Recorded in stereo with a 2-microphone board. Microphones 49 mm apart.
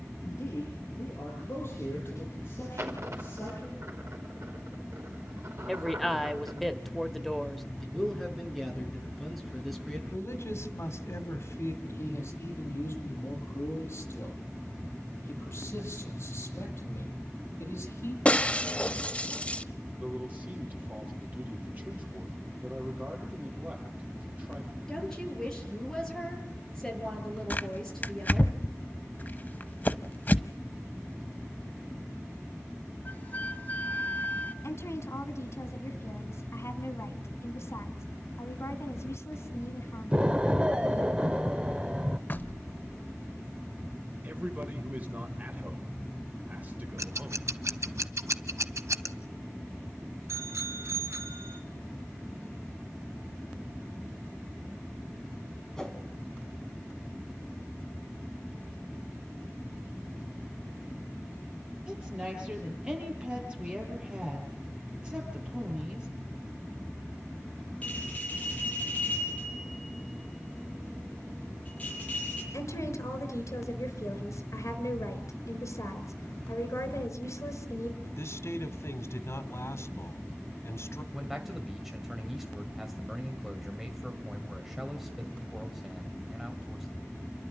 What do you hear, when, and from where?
0.2 s a man speaking: 50° left (ahead or behind), 10 m; by 3.8 s 40° left (ahead or behind), 9 m
2.8 s a dropped coin: 60° right (ahead or behind), 5 m
5.7 s a man speaking: centre (ahead or behind), 1.3 m
7.8 s a man speaking: 5° left (ahead or behind), 5 m
10.1 s a man speaking: 60° left (ahead or behind), 2.5 m
11.8 s a man speaking: 55° left (ahead or behind), 9 m
18.2 s breaking glass: 25° left (ahead or behind), 0.9 m
20.0 s a man speaking: 30° right (ahead or behind), 8.5 m
24.9 s a woman speaking: 10° left (ahead or behind), 7.5 m
27.5 s tearing paper: 35° left (ahead or behind), 0.7 m
33.0 s a flute: 35° left (ahead or behind), 1.3 m
34.6 s a woman speaking: 60° left (ahead or behind), 3 m
40.1 s an explosion: 20° right (ahead or behind), 0.8 m
42.3 s knocking: 40° left (ahead or behind), 0.9 m
44.2 s a man speaking: 35° right (ahead or behind), 1.6 m
47.0 s scissors: 70° right (ahead or behind), 1.1 m
50.3 s a bicycle bell: 55° right (ahead or behind), 2.5 m
55.8 s a whoosh: 10° left (ahead or behind), 2.5 m
61.9 s a woman speaking: 15° right (ahead or behind), 9.5 m
67.8 s a bell: 30° left (ahead or behind), 7.5 m
72.5 s a woman speaking: 75° left (ahead or behind), 4.5 m
78.0 s a man speaking: 60° left (ahead or behind), 1.8 m
81.1 s a man speaking: 5° right (ahead or behind), 2 m